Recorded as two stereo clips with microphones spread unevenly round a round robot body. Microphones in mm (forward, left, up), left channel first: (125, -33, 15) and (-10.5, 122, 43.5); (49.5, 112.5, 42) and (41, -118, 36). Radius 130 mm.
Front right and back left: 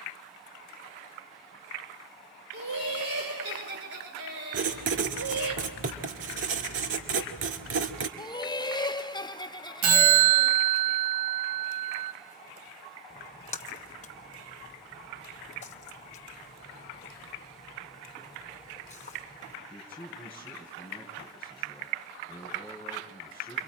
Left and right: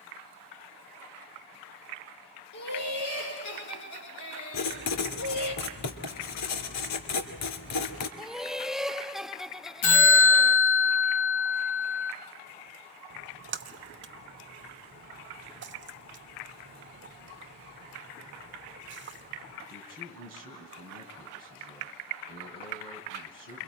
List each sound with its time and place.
2.5 s laughter: 135° left, 6 m
4.5 s writing: 115° left, 2 m
8.2 s laughter: 5° right, 1.0 m
9.8 s a bell: 130° left, 1.3 m
13.1 s a splash: 85° right, 0.7 m
19.7 s a man speaking: 125° right, 3.5 m